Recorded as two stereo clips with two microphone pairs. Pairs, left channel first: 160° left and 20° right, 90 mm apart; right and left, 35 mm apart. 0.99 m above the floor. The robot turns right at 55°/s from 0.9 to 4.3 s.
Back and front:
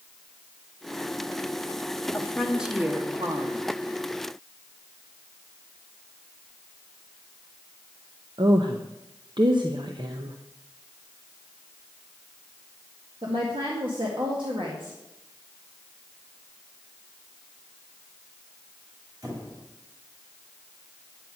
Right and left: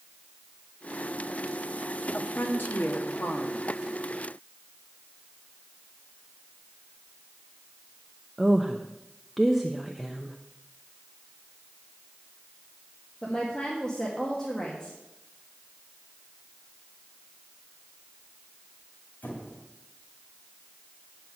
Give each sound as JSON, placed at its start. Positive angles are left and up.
{"t": 2.1, "sound": "a woman speaking", "azimuth_deg": -130, "distance_m": 1.4}
{"t": 8.4, "sound": "a woman speaking", "azimuth_deg": 0, "distance_m": 0.7}
{"t": 13.2, "sound": "a woman speaking", "azimuth_deg": -20, "distance_m": 1.6}
{"t": 19.2, "sound": "a squeak", "azimuth_deg": -65, "distance_m": 3.0}